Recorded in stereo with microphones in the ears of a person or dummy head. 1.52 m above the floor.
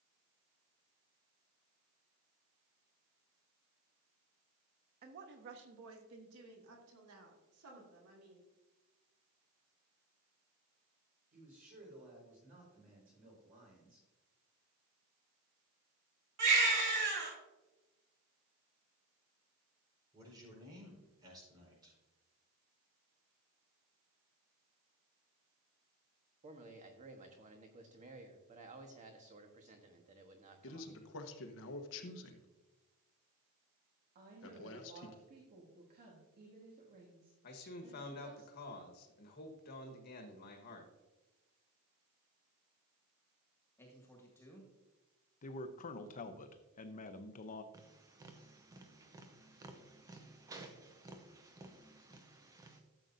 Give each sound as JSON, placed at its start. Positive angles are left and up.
{"t": 5.0, "sound": "a woman speaking", "side_deg": -45, "distance_m": 1.1}
{"t": 11.3, "sound": "a man speaking", "side_deg": -40, "distance_m": 5.0}
{"t": 16.4, "sound": "a baby crying", "side_deg": -55, "distance_m": 2.5}
{"t": 20.1, "sound": "a man speaking", "side_deg": -25, "distance_m": 4.5}
{"t": 26.4, "sound": "a man speaking", "side_deg": -35, "distance_m": 1.4}
{"t": 30.6, "sound": "a man speaking", "side_deg": 70, "distance_m": 1.2}
{"t": 34.1, "sound": "a woman speaking", "side_deg": -45, "distance_m": 1.6}
{"t": 37.4, "sound": "a man speaking", "side_deg": 55, "distance_m": 1.5}
{"t": 43.8, "sound": "a man speaking", "side_deg": 15, "distance_m": 1.7}
{"t": 45.4, "sound": "a man speaking", "side_deg": 45, "distance_m": 0.7}
{"t": 47.7, "sound": "tapping", "side_deg": -15, "distance_m": 0.8}